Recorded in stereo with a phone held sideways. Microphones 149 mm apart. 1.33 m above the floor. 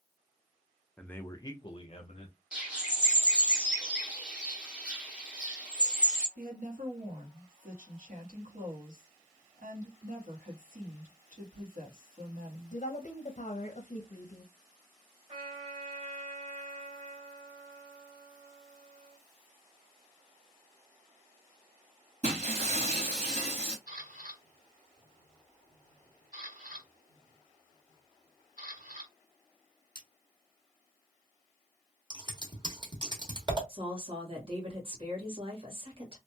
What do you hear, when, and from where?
1.0 s a man speaking: 5° left (ahead or behind), 0.6 m; by 2.3 s 50° left (ahead or behind), 0.7 m
2.5 s a bird: 5° right (ahead or behind), 1.0 m
6.4 s a woman speaking: 65° right (ahead or behind), 1.3 m
12.7 s a woman speaking: 55° left (ahead or behind), 0.5 m
15.3 s a trumpet: 40° right (ahead or behind), 1.8 m
22.2 s breaking glass: 45° right (ahead or behind), 1.7 m
23.9 s a camera shutter: 65° right (ahead or behind), 1.9 m
29.9 s cutlery clinking: 30° left (ahead or behind), 1.0 m
32.1 s scissors: 30° right (ahead or behind), 1.1 m
33.7 s a woman speaking: 35° right (ahead or behind), 1.3 m